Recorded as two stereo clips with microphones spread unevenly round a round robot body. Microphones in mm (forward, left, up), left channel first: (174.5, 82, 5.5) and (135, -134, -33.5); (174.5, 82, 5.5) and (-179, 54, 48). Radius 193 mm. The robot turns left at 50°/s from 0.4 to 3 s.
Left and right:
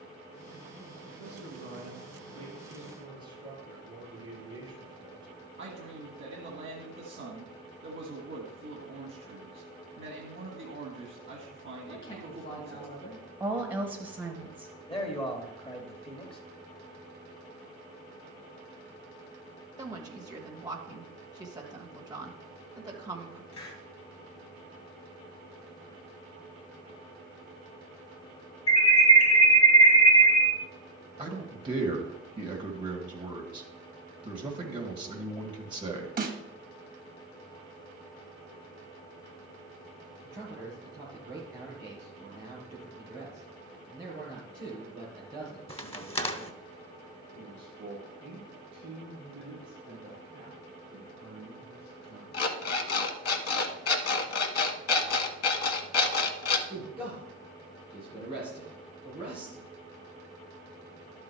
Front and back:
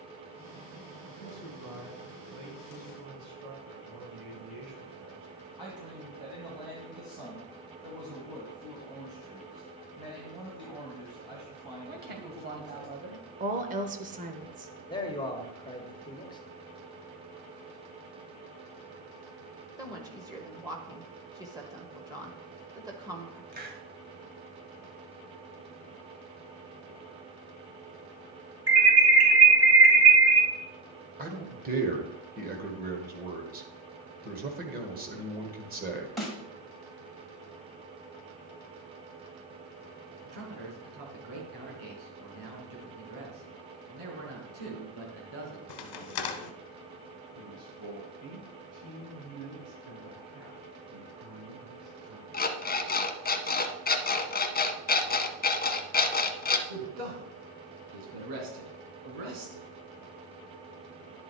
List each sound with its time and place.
1.0 s a man speaking: 55° right, 4.5 m; by 5.3 s 150° right, 4.5 m
5.6 s a man speaking: 95° right, 1.7 m
11.9 s a man speaking: 120° left, 2.5 m
13.4 s a woman speaking: 130° right, 0.9 m
14.9 s a man speaking: 30° left, 1.5 m
19.8 s a woman speaking: 95° right, 1.3 m
23.5 s a hiss: 120° left, 1.6 m
28.7 s an alarm: 135° left, 3.5 m
31.2 s a man speaking: 120° right, 1.6 m
36.2 s a snare drum: 80° right, 1.3 m
40.2 s a man speaking: 165° right, 5 m
45.7 s a crack: 10° left, 1.1 m
47.4 s a man speaking: 145° right, 4 m
52.3 s an alarm clock: 70° left, 1.1 m
56.7 s a man speaking: 175° right, 3.5 m